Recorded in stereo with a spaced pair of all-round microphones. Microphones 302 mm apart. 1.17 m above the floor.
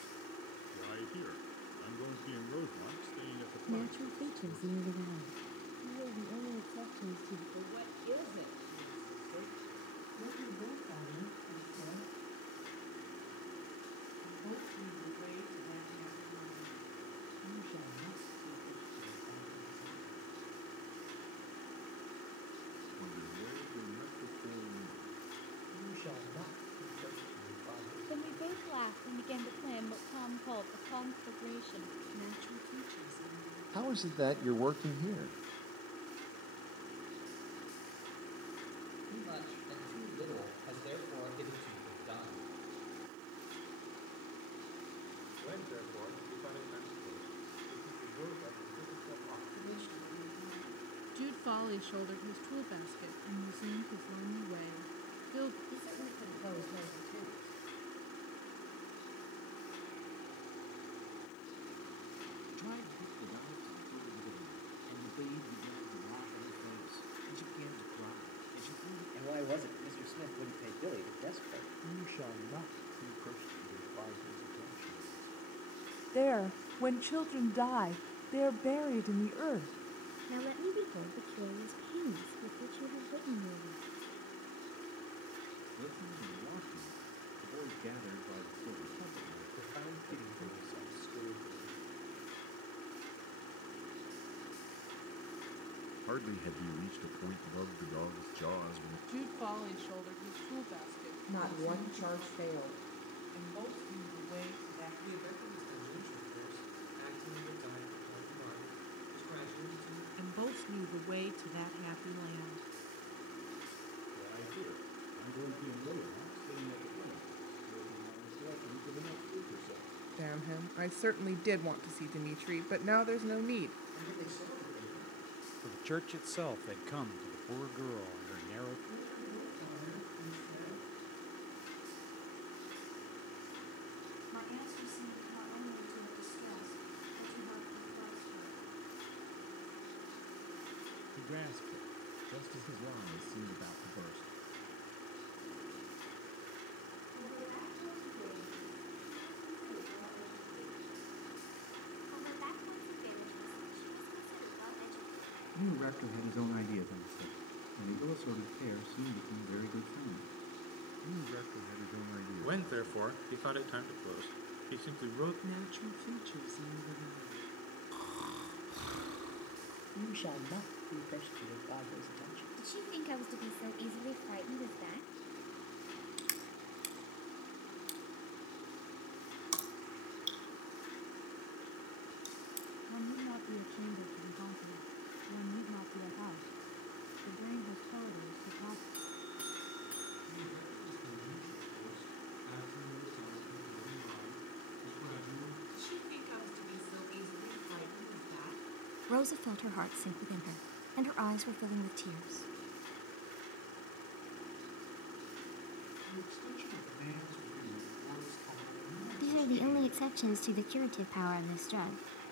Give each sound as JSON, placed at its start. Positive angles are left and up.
{"t": 0.7, "sound": "a man speaking", "side_deg": 45, "distance_m": 0.8}
{"t": 3.7, "sound": "a woman speaking", "side_deg": -30, "distance_m": 0.9}
{"t": 5.8, "sound": "a woman speaking", "side_deg": -10, "distance_m": 1.0}
{"t": 7.5, "sound": "a woman speaking", "side_deg": -55, "distance_m": 1.1}
{"t": 10.2, "sound": "a woman speaking", "side_deg": 0, "distance_m": 7.5}
{"t": 14.2, "sound": "a woman speaking", "side_deg": 35, "distance_m": 7.0}
{"t": 17.4, "sound": "a man speaking", "side_deg": -75, "distance_m": 1.9}
{"t": 23.0, "sound": "a man speaking", "side_deg": -50, "distance_m": 1.7}
{"t": 25.7, "sound": "a man speaking", "side_deg": -10, "distance_m": 5.0}
{"t": 28.1, "sound": "a woman speaking", "side_deg": 20, "distance_m": 1.0}
{"t": 32.1, "sound": "a woman speaking", "side_deg": -45, "distance_m": 2.5}
{"t": 33.7, "sound": "a man speaking", "side_deg": -15, "distance_m": 1.0}
{"t": 39.1, "sound": "a man speaking", "side_deg": -20, "distance_m": 6.5}
{"t": 45.4, "sound": "a man speaking", "side_deg": -10, "distance_m": 5.0}
{"t": 49.5, "sound": "a woman speaking", "side_deg": 60, "distance_m": 3.5}
{"t": 51.1, "sound": "a woman speaking", "side_deg": -45, "distance_m": 0.7}
{"t": 55.7, "sound": "a woman speaking", "side_deg": 25, "distance_m": 7.5}
{"t": 62.5, "sound": "a man speaking", "side_deg": 80, "distance_m": 1.3}
{"t": 69.2, "sound": "a man speaking", "side_deg": -25, "distance_m": 1.9}
{"t": 71.8, "sound": "a man speaking", "side_deg": -10, "distance_m": 1.0}
{"t": 76.1, "sound": "a woman speaking", "side_deg": 5, "distance_m": 0.9}
{"t": 80.3, "sound": "a woman speaking", "side_deg": -40, "distance_m": 0.6}
{"t": 85.8, "sound": "a man speaking", "side_deg": -40, "distance_m": 1.9}
{"t": 89.5, "sound": "a man speaking", "side_deg": 30, "distance_m": 3.5}
{"t": 96.0, "sound": "a man speaking", "side_deg": 50, "distance_m": 0.7}
{"t": 99.1, "sound": "a woman speaking", "side_deg": 0, "distance_m": 2.0}
{"t": 101.3, "sound": "a woman speaking", "side_deg": 40, "distance_m": 1.5}
{"t": 103.3, "sound": "a woman speaking", "side_deg": -5, "distance_m": 7.5}
{"t": 105.0, "sound": "a man speaking", "side_deg": -45, "distance_m": 6.0}
{"t": 110.2, "sound": "a woman speaking", "side_deg": -55, "distance_m": 1.0}
{"t": 114.2, "sound": "a man speaking", "side_deg": -30, "distance_m": 9.0}
{"t": 120.2, "sound": "a woman speaking", "side_deg": -35, "distance_m": 0.7}
{"t": 123.9, "sound": "a man speaking", "side_deg": -45, "distance_m": 8.0}
{"t": 125.6, "sound": "a man speaking", "side_deg": 0, "distance_m": 0.5}
{"t": 128.9, "sound": "a woman speaking", "side_deg": -45, "distance_m": 9.5}
{"t": 134.3, "sound": "a woman speaking", "side_deg": -85, "distance_m": 7.0}
{"t": 141.2, "sound": "a man speaking", "side_deg": -45, "distance_m": 1.1}
{"t": 147.2, "sound": "a woman speaking", "side_deg": -45, "distance_m": 8.5}
{"t": 152.1, "sound": "a woman speaking", "side_deg": 85, "distance_m": 3.5}
{"t": 155.6, "sound": "a man speaking", "side_deg": 85, "distance_m": 1.7}
{"t": 161.0, "sound": "a man speaking", "side_deg": -45, "distance_m": 0.9}
{"t": 162.4, "sound": "a man speaking", "side_deg": -50, "distance_m": 1.1}
{"t": 165.4, "sound": "a woman speaking", "side_deg": -45, "distance_m": 1.3}
{"t": 167.9, "sound": "snoring", "side_deg": -80, "distance_m": 3.0}
{"t": 169.9, "sound": "a man speaking", "side_deg": 25, "distance_m": 1.9}
{"t": 172.6, "sound": "a woman speaking", "side_deg": 25, "distance_m": 2.5}
{"t": 176.2, "sound": "crushing", "side_deg": -80, "distance_m": 2.0}
{"t": 182.9, "sound": "a woman speaking", "side_deg": 80, "distance_m": 0.9}
{"t": 188.9, "sound": "a buzzer", "side_deg": -5, "distance_m": 8.0}
{"t": 190.3, "sound": "a man speaking", "side_deg": -65, "distance_m": 9.0}
{"t": 195.7, "sound": "a woman speaking", "side_deg": -65, "distance_m": 4.5}
{"t": 199.1, "sound": "a woman speaking", "side_deg": -70, "distance_m": 0.6}
{"t": 206.1, "sound": "a man speaking", "side_deg": 80, "distance_m": 4.5}
{"t": 209.2, "sound": "a woman speaking", "side_deg": 65, "distance_m": 0.8}